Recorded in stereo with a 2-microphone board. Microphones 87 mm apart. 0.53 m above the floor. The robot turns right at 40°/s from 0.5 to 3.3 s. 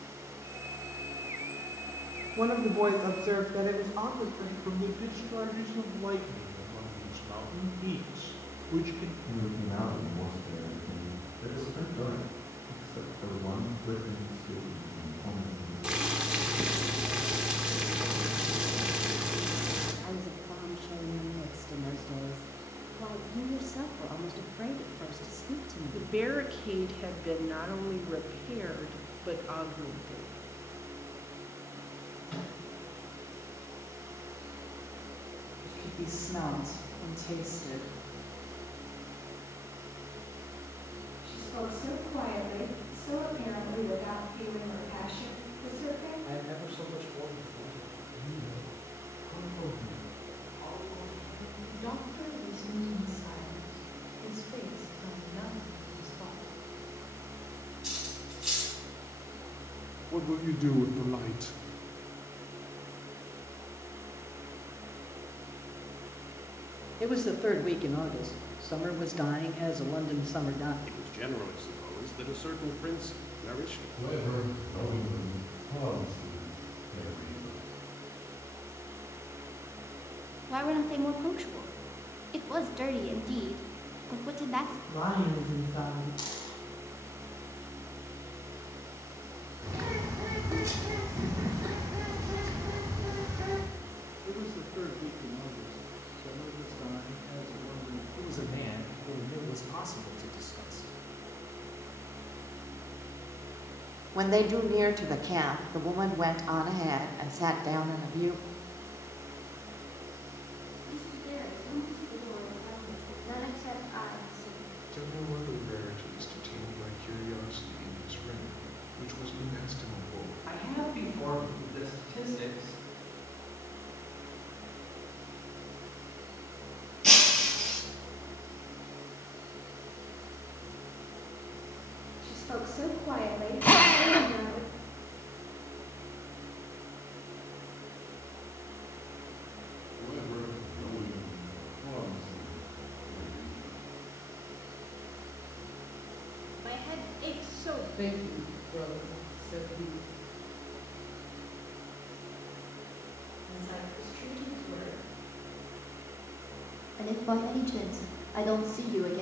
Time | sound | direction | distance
2.4 | a woman speaking | 125° right | 1.0 m
4.7 | a man speaking | 35° right (ahead or behind) | 0.8 m
9.3 | a man speaking | 45° left (ahead or behind) | 3 m
15.8 | boiling | 10° right (ahead or behind) | 0.9 m
20.0 | a woman speaking | 5° left (ahead or behind) | 0.6 m
25.9 | a woman speaking | 5° right (ahead or behind) | 0.6 m
32.3 | a microwave | 15° left (ahead or behind) | 3 m
35.6 | a woman speaking | 30° left (ahead or behind) | 1.1 m
41.2 | a woman speaking | 80° left | 5 m
46.2 | a man speaking | 15° right (ahead or behind) | 1.8 m
48.1 | a man speaking | 75° left (ahead or behind) | 3 m
51.7 | a woman speaking | 30° left (ahead or behind) | 2.5 m
57.8 | cutlery clinking | centre (ahead or behind) | 2.5 m
60.1 | a man speaking | 10° left (ahead or behind) | 0.9 m
67.0 | a man speaking | 10° left (ahead or behind) | 0.9 m
70.8 | a man speaking | 10° left (ahead or behind) | 0.7 m
74.0 | a man speaking | 50° left (ahead or behind) | 2.5 m
80.5 | a woman speaking | 5° right (ahead or behind) | 0.7 m
84.9 | a woman speaking | 65° left (ahead or behind) | 3 m
86.2 | a dropped coin | 60° left (ahead or behind) | 2 m
89.6 | a bird | 35° right (ahead or behind) | 1.5 m
94.2 | a man speaking | 15° left (ahead or behind) | 0.9 m
98.2 | a man speaking | 40° left (ahead or behind) | 1.1 m
104.2 | a woman speaking | 40° right (ahead or behind) | 0.8 m
110.9 | a woman speaking | 75° left (ahead or behind) | 4.5 m
113.2 | a woman speaking | 40° left (ahead or behind) | 1.6 m
114.9 | a man speaking | 15° left (ahead or behind) | 1.2 m
120.5 | a man speaking | 20° left (ahead or behind) | 4 m
127.0 | breaking glass | 5° left (ahead or behind) | 1.4 m
132.2 | a woman speaking | 5° left (ahead or behind) | 1.3 m
133.6 | a drill | 20° left (ahead or behind) | 0.6 m
140.0 | a man speaking | 80° left | 4.5 m
146.6 | a woman speaking | 45° right (ahead or behind) | 1.1 m
148.0 | a woman speaking | 15° left (ahead or behind) | 1.7 m
153.5 | a woman speaking | 80° left | 4.5 m
157.0 | a woman speaking | 25° left (ahead or behind) | 1.4 m